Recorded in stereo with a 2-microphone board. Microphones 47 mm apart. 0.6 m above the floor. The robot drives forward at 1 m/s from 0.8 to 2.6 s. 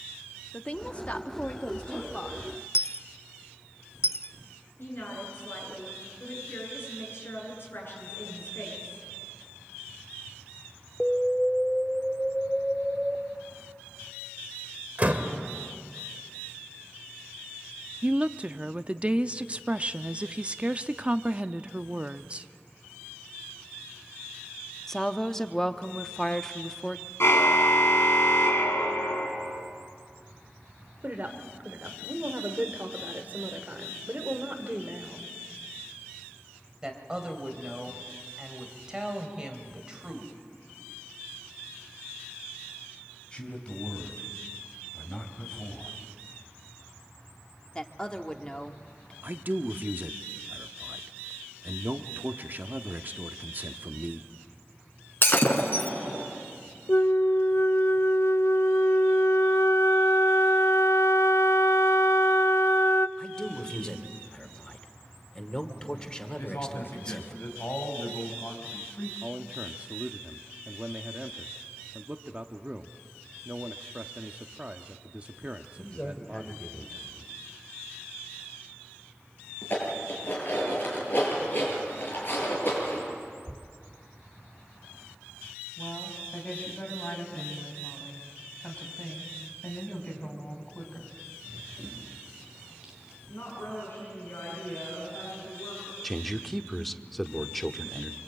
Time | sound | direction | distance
0.5 | a woman speaking | 25° left (ahead or behind) | 0.8 m
2.7 | a dropped coin | 70° left (ahead or behind) | 0.6 m
4.8 | a woman speaking | 50° left (ahead or behind) | 9.5 m
11.0 | an alarm | 5° left (ahead or behind) | 1.0 m
15.0 | a door slam | 30° right (ahead or behind) | 1.9 m
18.0 | a woman speaking | 25° right (ahead or behind) | 0.6 m
24.9 | a woman speaking | 10° left (ahead or behind) | 1.0 m
27.2 | a car horn | 65° left (ahead or behind) | 2.5 m
31.0 | a woman speaking | 35° right (ahead or behind) | 2.5 m
36.8 | a woman speaking | 15° right (ahead or behind) | 3 m
43.3 | a man speaking | 25° left (ahead or behind) | 3.5 m
47.8 | a woman speaking | 20° left (ahead or behind) | 1.6 m
49.2 | a man speaking | 40° right (ahead or behind) | 1.0 m
55.2 | breaking glass | 50° left (ahead or behind) | 3 m
56.9 | a flute | 70° left (ahead or behind) | 0.6 m
63.2 | a man speaking | 15° left (ahead or behind) | 2.5 m
66.3 | a man speaking | 50° left (ahead or behind) | 4 m
69.2 | a man speaking | 25° right (ahead or behind) | 0.9 m
75.8 | a man speaking | 25° left (ahead or behind) | 1.8 m
79.6 | dishes clattering | 45° left (ahead or behind) | 7.5 m
83.5 | a thud | 5° left (ahead or behind) | 1.7 m
85.8 | a woman speaking | 30° left (ahead or behind) | 4.5 m
91.5 | running footsteps | 25° right (ahead or behind) | 6 m
93.3 | a woman speaking | 55° left (ahead or behind) | 7 m
96.0 | a man speaking | centre (ahead or behind) | 1.2 m